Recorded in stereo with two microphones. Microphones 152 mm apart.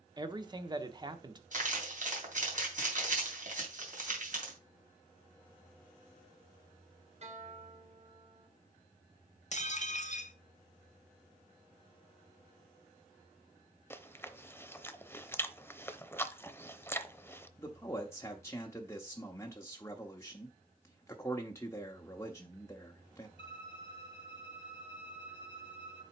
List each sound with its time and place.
0.2 s a man speaking: 30° right (ahead or behind), 1.0 m
1.5 s crumpling: 60° right (ahead or behind), 3.5 m
7.2 s a guitar: 45° right (ahead or behind), 1.9 m
9.5 s dishes clattering: 55° left (ahead or behind), 0.8 m
13.9 s chewing: 15° left (ahead or behind), 0.7 m
17.6 s a man speaking: 20° left (ahead or behind), 1.0 m
23.4 s a violin: 35° left (ahead or behind), 2 m